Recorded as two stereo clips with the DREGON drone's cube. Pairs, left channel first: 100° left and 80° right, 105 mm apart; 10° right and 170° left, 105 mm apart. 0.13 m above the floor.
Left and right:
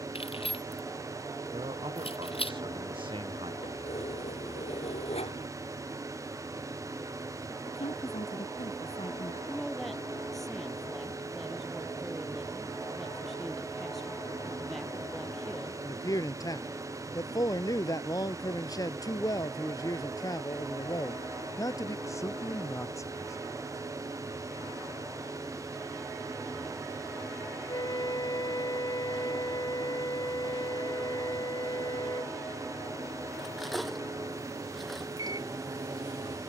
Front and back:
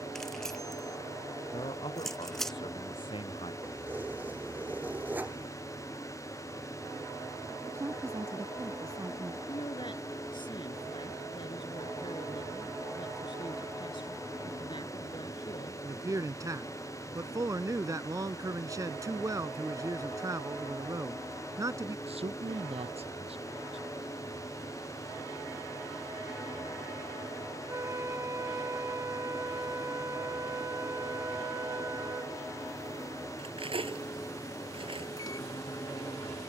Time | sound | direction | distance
0.1 | keys jangling | 75° left | ?
1.5 | a man speaking | 45° right | ?
3.6 | keys jangling | 95° left | ?
7.7 | a woman speaking | 105° left | ?
9.5 | a woman speaking | 15° left | ?
15.8 | a man speaking | 130° left | ?
22.1 | a man speaking | 160° left | ?
27.7 | a flute | 125° left | ?
33.4 | cutlery clinking | 170° right | ?
35.2 | a microwave | 50° right | ?